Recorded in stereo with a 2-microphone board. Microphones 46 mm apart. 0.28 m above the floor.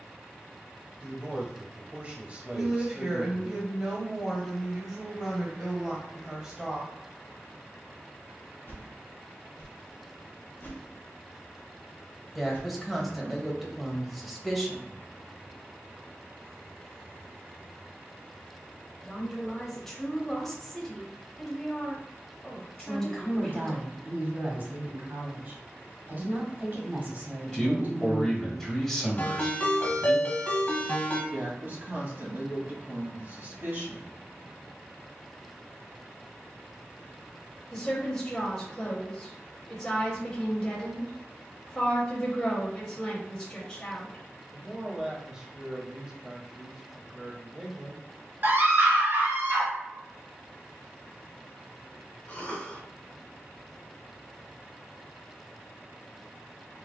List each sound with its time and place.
1.0 s a man speaking: 30° right (ahead or behind), 1.0 m
2.5 s a woman speaking: 10° right (ahead or behind), 1.2 m
8.7 s a whoosh: 45° left (ahead or behind), 1.4 m
12.3 s a woman speaking: centre (ahead or behind), 1.0 m
19.0 s a woman speaking: 5° left (ahead or behind), 1.0 m
22.8 s a woman speaking: 45° right (ahead or behind), 1.3 m
27.5 s a man speaking: 10° left (ahead or behind), 1.4 m
29.2 s a ringtone: 35° left (ahead or behind), 1.2 m
31.3 s a woman speaking: 50° right (ahead or behind), 1.8 m
37.7 s a woman speaking: 15° left (ahead or behind), 1.4 m
44.5 s a man speaking: 15° right (ahead or behind), 0.9 m
48.4 s a scream: 55° right (ahead or behind), 2 m
52.3 s a cough: 40° left (ahead or behind), 1.8 m